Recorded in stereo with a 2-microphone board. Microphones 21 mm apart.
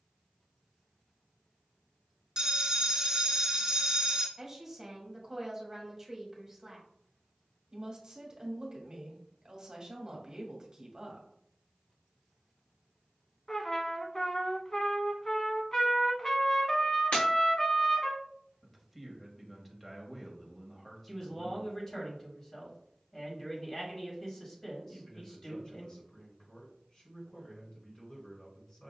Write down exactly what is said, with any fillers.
As she sang, the coils around the tree grew slack. You must sit and look at me, else I shall not be able to keep up. But the fear had begun to die away a little in the hearts He of was the long women. of returning to herself, and during the agony of his suspense, Even he if the stooped judge of and the Supreme Court should require him to be delivered up inside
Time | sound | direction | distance
2.4 | a bell | 35° right (ahead or behind) | 0.7 m
4.4 | a woman speaking | 10° right (ahead or behind) | 1.2 m
7.7 | a woman speaking | 35° right (ahead or behind) | 1.1 m
13.5 | a trumpet | 30° left (ahead or behind) | 0.7 m
17.1 | breaking glass | 75° left (ahead or behind) | 2 m
18.6 | a man speaking | 10° left (ahead or behind) | 0.9 m
21.1 | a man speaking | 30° left (ahead or behind) | 1.5 m
24.9 | a man speaking | 45° left (ahead or behind) | 1.7 m